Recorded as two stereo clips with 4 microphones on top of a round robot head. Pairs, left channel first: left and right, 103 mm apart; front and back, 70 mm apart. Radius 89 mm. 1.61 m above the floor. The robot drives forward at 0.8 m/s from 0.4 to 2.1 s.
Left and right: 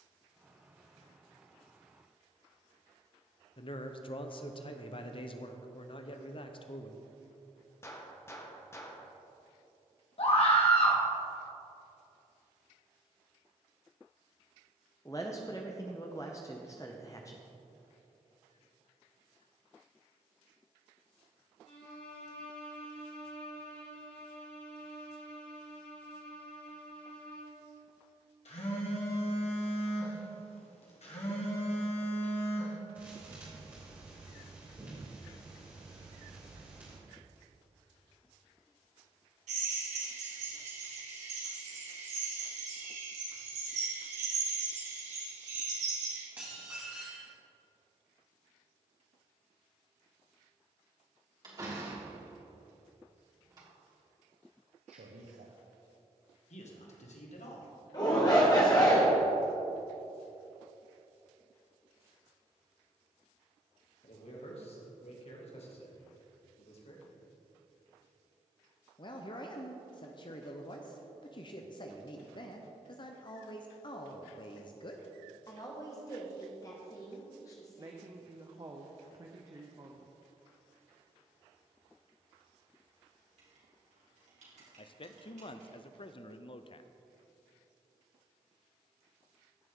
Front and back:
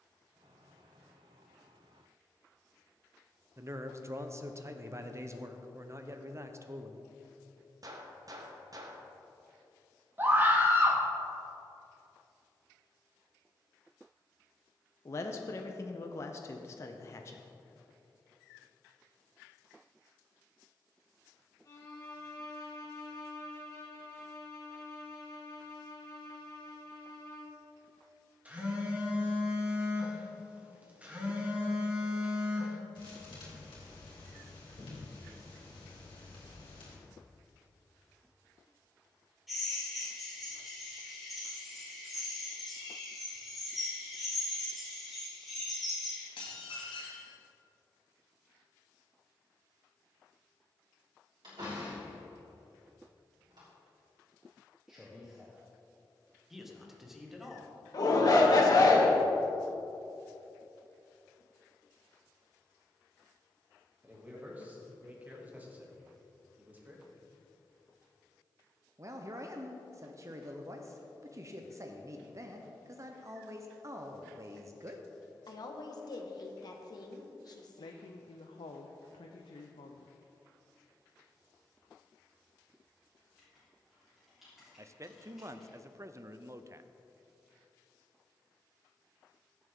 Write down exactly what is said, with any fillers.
The nerves, drawn so tightly by the day's work, were not yet relaxed totally. Let us put everything into a glass tube to study the hatching. He is not deceived at all. If we rehearse, great care is necessary, he whispered. Well, here I am, said a cheery little voice. But you shouldn't say you need that, because I'm always, always good. I always did hate that thing, she said. Making in the hall twenty-two onward. I spent two months as a prisoner in Lotan.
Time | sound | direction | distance
3.6 | a man speaking | 130° left | 0.9 m
7.8 | a gunshot | 155° left | 0.8 m
10.2 | a scream | 120° left | 2.5 m
15.1 | a man speaking | 25° left | 0.6 m
21.6 | a violin | 40° left | 2.5 m
28.4 | a phone buzzing | 110° left | 2 m
33.0 | a thud | 15° right | 3.5 m
39.5 | a drill | 90° right | 3 m
46.4 | dishes clattering | 10° right | 1.9 m
51.4 | a door slam | 140° right | 3.5 m
54.9 | a man speaking | 95° right | 0.9 m
56.5 | a man speaking | 95° left | 1.7 m
57.9 | a shout | 30° left | 2.5 m
64.0 | a man speaking | 115° left | 2.5 m
69.0 | a man speaking | 135° left | 0.7 m
75.5 | a woman speaking | 25° left | 1.5 m
77.8 | a woman speaking | 25° right | 0.6 m
83.4 | writing | 95° right | 3.5 m
84.8 | a man speaking | 130° left | 0.6 m